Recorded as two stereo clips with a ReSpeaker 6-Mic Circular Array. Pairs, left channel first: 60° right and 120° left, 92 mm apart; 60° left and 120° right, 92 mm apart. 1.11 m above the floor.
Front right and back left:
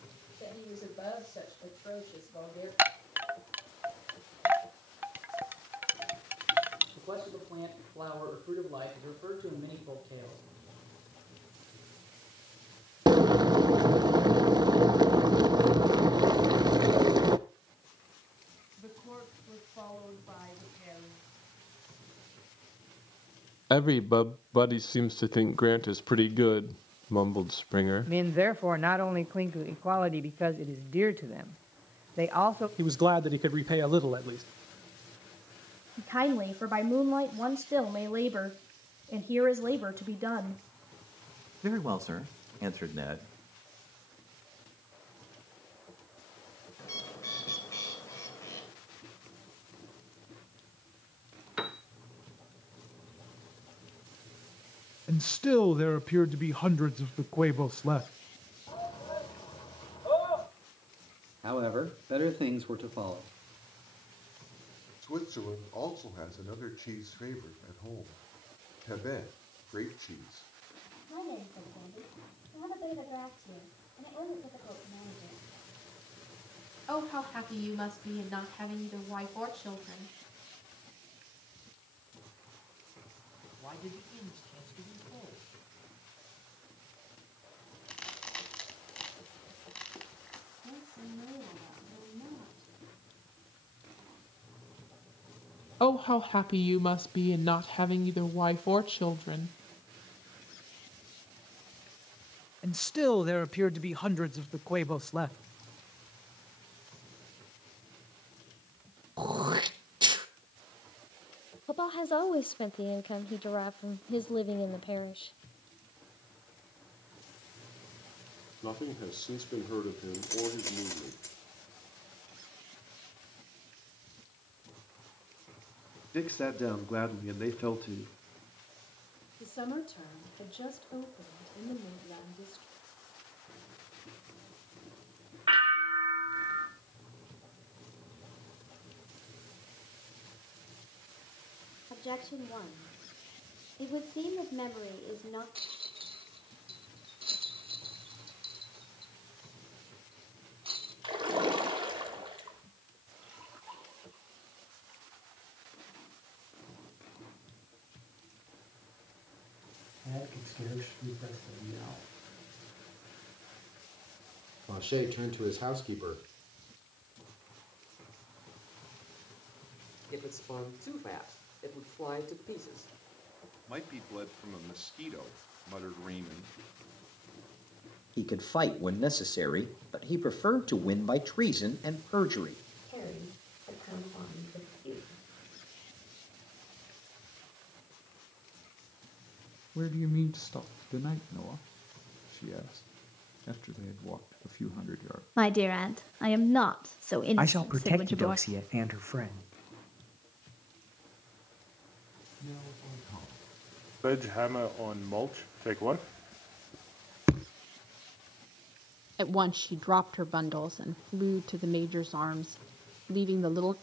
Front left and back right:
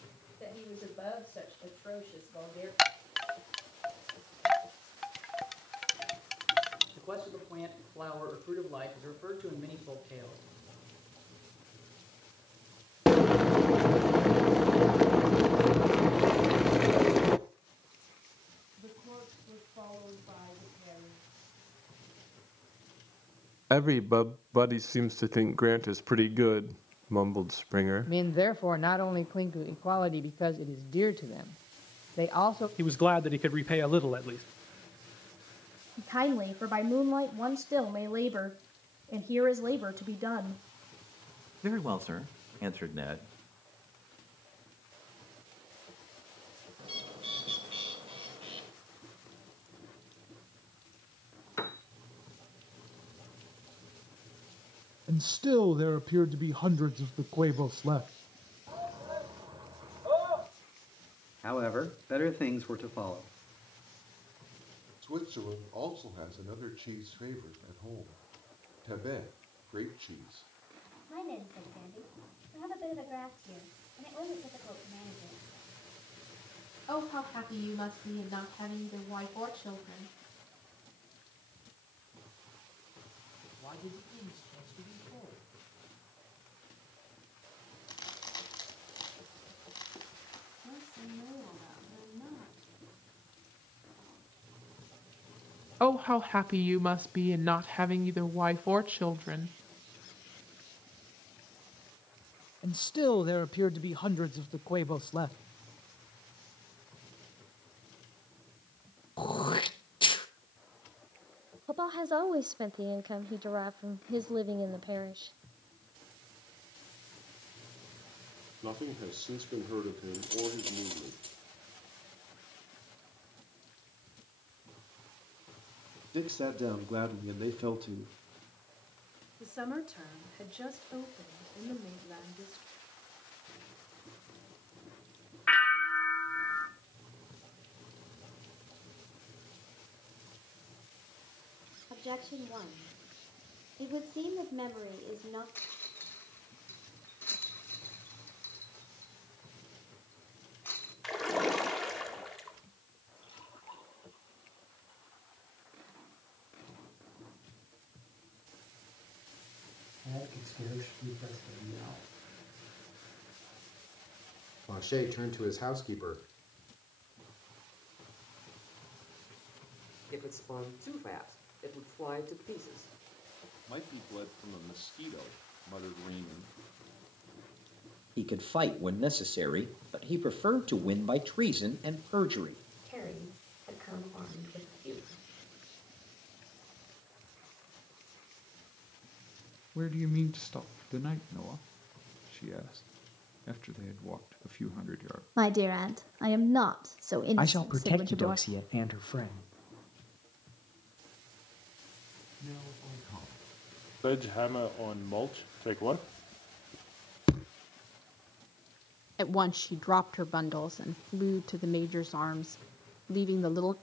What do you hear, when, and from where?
0.4 s a woman speaking: 15° right, 5.5 m; by 2.7 s 10° right, 7 m
2.8 s a chime: 145° left, 0.5 m
7.0 s a man speaking: 160° left, 4 m
13.1 s boiling: 150° left, 0.5 m
18.8 s a woman speaking: 145° right, 8 m
23.7 s a man speaking: 75° right, 0.5 m
28.1 s a man speaking: 60° left, 0.7 m
32.8 s a man speaking: 130° left, 0.7 m
36.0 s a woman speaking: straight behind, 1.9 m
41.6 s a man speaking: 175° left, 1.5 m
46.8 s a bird: 115° right, 3 m
51.6 s a piano: 50° left, 0.8 m
55.1 s a man speaking: 135° right, 0.6 m
58.7 s a shout: 85° right, 3.5 m
61.4 s a man speaking: 130° left, 2 m
65.0 s a man speaking: 105° right, 3.5 m
71.1 s a woman speaking: 25° right, 8 m
76.9 s a woman speaking: 25° left, 8 m
83.6 s a man speaking: 20° left, 8.5 m
87.9 s a crack: 20° left, 4 m
90.6 s a woman speaking: 160° left, 10 m
95.8 s a woman speaking: 50° right, 0.9 m
102.6 s a man speaking: 25° left, 0.5 m
109.2 s throat clearing: 85° left, 0.9 m
111.7 s a woman speaking: 80° right, 0.7 m
118.6 s a man speaking: 95° right, 2.5 m
120.1 s keys jangling: 115° right, 3.5 m
126.1 s a man speaking: 130° right, 2 m
129.4 s a woman speaking: 40° right, 2.5 m
135.5 s a bell: 135° left, 1.8 m
141.9 s a woman speaking: 90° right, 3.5 m
145.6 s a rattle: 125° left, 1.2 m
151.0 s a splash: 145° left, 3.5 m
153.2 s a splash: 40° left, 7.5 m
160.0 s a man speaking: 175° right, 7.5 m
164.7 s a man speaking: 100° left, 3.5 m
170.1 s a man speaking: straight ahead, 3.5 m
173.7 s a man speaking: 40° left, 2.5 m
178.2 s a man speaking: 100° right, 1.6 m
182.8 s a woman speaking: 40° right, 6 m
189.8 s a man speaking: 20° right, 1.2 m
195.4 s a woman speaking: 130° right, 0.7 m
197.4 s a man speaking: 65° left, 0.9 m
202.4 s a man speaking: 20° right, 9 m
204.0 s hammering: 60° left, 1.1 m
209.2 s a woman speaking: 95° left, 0.5 m